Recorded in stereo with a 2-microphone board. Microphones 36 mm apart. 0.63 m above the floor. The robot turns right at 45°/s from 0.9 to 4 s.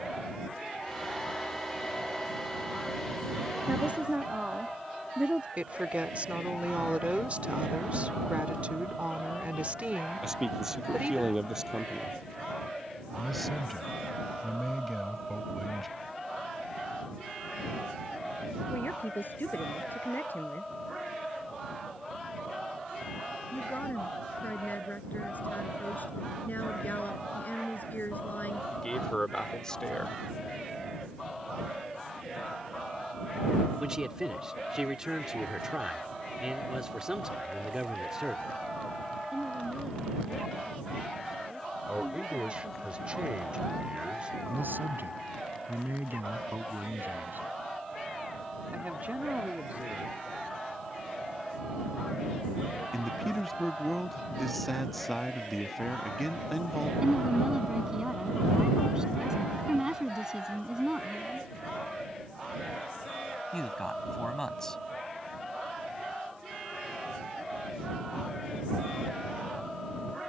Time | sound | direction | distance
3.7 | a woman speaking | 45° right (ahead or behind) | ?
5.6 | a woman speaking | 45° right (ahead or behind) | ?
10.2 | a man speaking | 15° right (ahead or behind) | ?
13.1 | a man speaking | centre (ahead or behind) | ?
18.7 | a woman speaking | 80° left | ?
23.5 | a woman speaking | 60° left (ahead or behind) | ?
28.7 | a man speaking | 25° left (ahead or behind) | ?
33.8 | a man speaking | 20° right (ahead or behind) | ?
39.3 | a woman speaking | 10° right (ahead or behind) | ?
41.9 | a man speaking | 35° right (ahead or behind) | ?
44.5 | a man speaking | 75° right (ahead or behind) | ?
48.7 | a man speaking | 55° right (ahead or behind) | ?
52.9 | a man speaking | 5° left (ahead or behind) | ?
57.0 | a woman speaking | 25° right (ahead or behind) | ?
63.5 | a man speaking | 20° left (ahead or behind) | ?